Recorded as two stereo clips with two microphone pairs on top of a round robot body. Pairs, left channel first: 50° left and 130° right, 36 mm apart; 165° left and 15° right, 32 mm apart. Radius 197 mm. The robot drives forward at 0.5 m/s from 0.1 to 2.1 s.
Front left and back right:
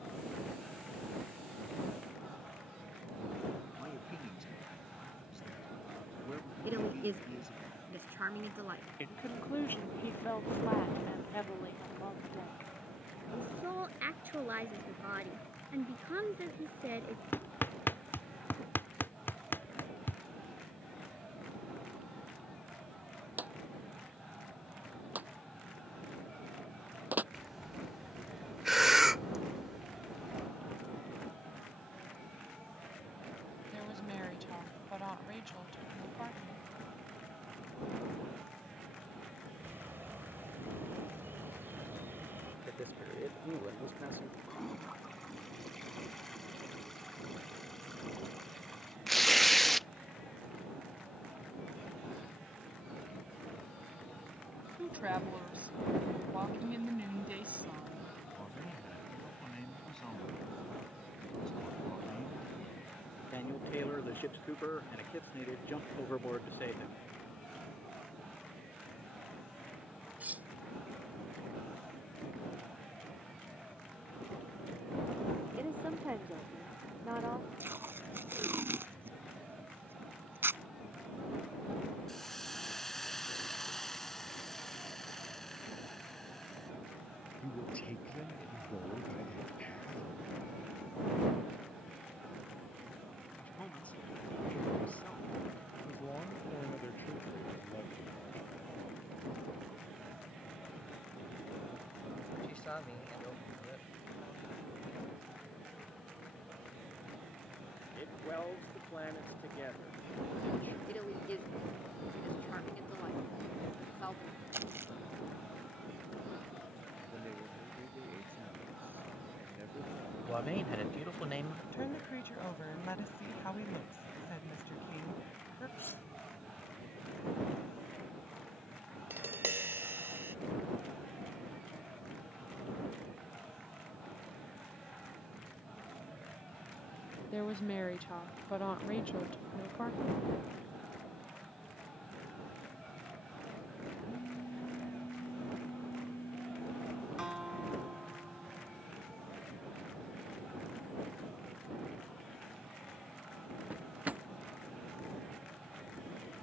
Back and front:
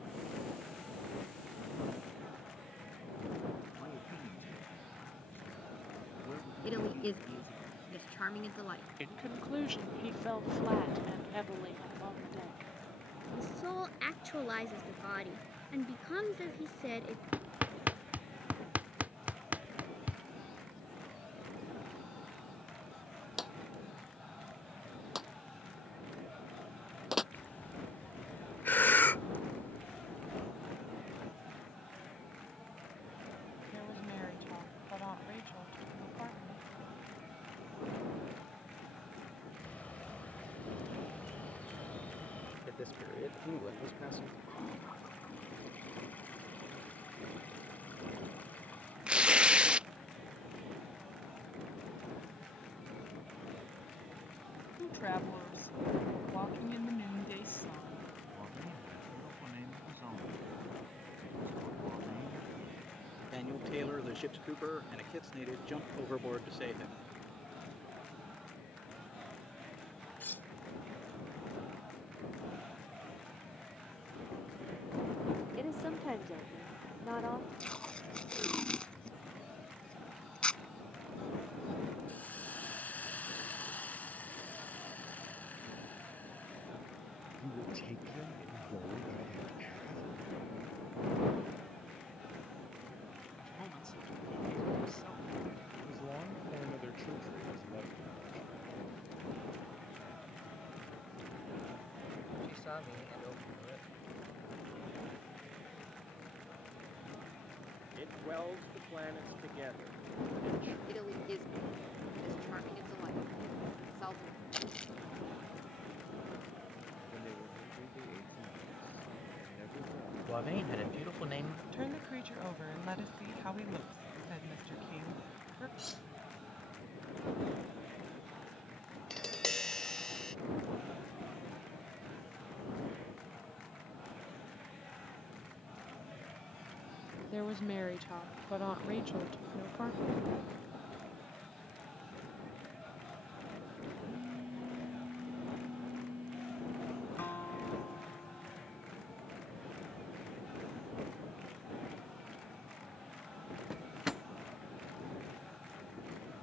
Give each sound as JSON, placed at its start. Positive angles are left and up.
{"t": 3.8, "sound": "a man speaking", "azimuth_deg": 155}
{"t": 6.6, "sound": "a woman speaking", "azimuth_deg": -145}
{"t": 9.0, "sound": "a woman speaking", "azimuth_deg": 65}
{"t": 13.4, "sound": "a woman speaking", "azimuth_deg": -100}
{"t": 17.3, "sound": "hammering", "azimuth_deg": 25}
{"t": 23.4, "sound": "a drawer", "azimuth_deg": -90}
{"t": 27.3, "sound": "breathing", "azimuth_deg": 150}
{"t": 33.7, "sound": "a woman speaking", "azimuth_deg": 135}
{"t": 39.6, "sound": "a bird", "azimuth_deg": -150}
{"t": 42.7, "sound": "a man speaking", "azimuth_deg": -155}
{"t": 44.5, "sound": "a toilet flushing", "azimuth_deg": 130}
{"t": 49.1, "sound": "tearing paper", "azimuth_deg": -45}
{"t": 54.8, "sound": "a woman speaking", "azimuth_deg": 180}
{"t": 58.3, "sound": "a man speaking", "azimuth_deg": -25}
{"t": 63.3, "sound": "a man speaking", "azimuth_deg": 70}
{"t": 70.2, "sound": "cutlery clinking", "azimuth_deg": -175}
{"t": 75.6, "sound": "a woman speaking", "azimuth_deg": -95}
{"t": 77.6, "sound": "tape being pulled", "azimuth_deg": -135}
{"t": 82.1, "sound": "a hiss", "azimuth_deg": 125}
{"t": 87.4, "sound": "a man speaking", "azimuth_deg": 105}
{"t": 93.4, "sound": "a man speaking", "azimuth_deg": 100}
{"t": 95.8, "sound": "a man speaking", "azimuth_deg": 80}
{"t": 102.4, "sound": "a man speaking", "azimuth_deg": 110}
{"t": 108.0, "sound": "a man speaking", "azimuth_deg": 15}
{"t": 110.9, "sound": "a woman speaking", "azimuth_deg": 95}
{"t": 114.5, "sound": "crumpling", "azimuth_deg": -130}
{"t": 117.1, "sound": "a man speaking", "azimuth_deg": -160}
{"t": 120.3, "sound": "a man speaking", "azimuth_deg": 110}
{"t": 121.7, "sound": "a woman speaking", "azimuth_deg": 40}
{"t": 125.8, "sound": "cutlery clinking", "azimuth_deg": 70}
{"t": 129.1, "sound": "tapping", "azimuth_deg": -120}
{"t": 137.3, "sound": "a woman speaking", "azimuth_deg": 105}
{"t": 144.0, "sound": "a phone buzzing", "azimuth_deg": 25}
{"t": 147.2, "sound": "a guitar", "azimuth_deg": 160}
{"t": 153.7, "sound": "a drawer", "azimuth_deg": -90}